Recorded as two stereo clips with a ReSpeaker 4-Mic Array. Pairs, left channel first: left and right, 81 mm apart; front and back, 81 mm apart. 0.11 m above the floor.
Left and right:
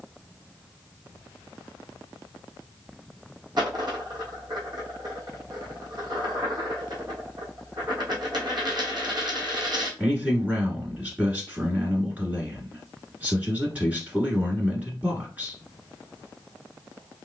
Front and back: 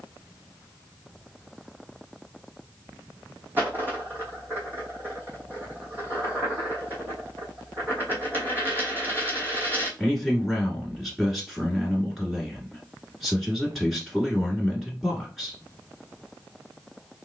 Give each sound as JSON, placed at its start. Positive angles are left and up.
{"t": 3.6, "sound": "a dropped coin", "azimuth_deg": -115, "distance_m": 1.4}
{"t": 10.0, "sound": "a man speaking", "azimuth_deg": -95, "distance_m": 1.4}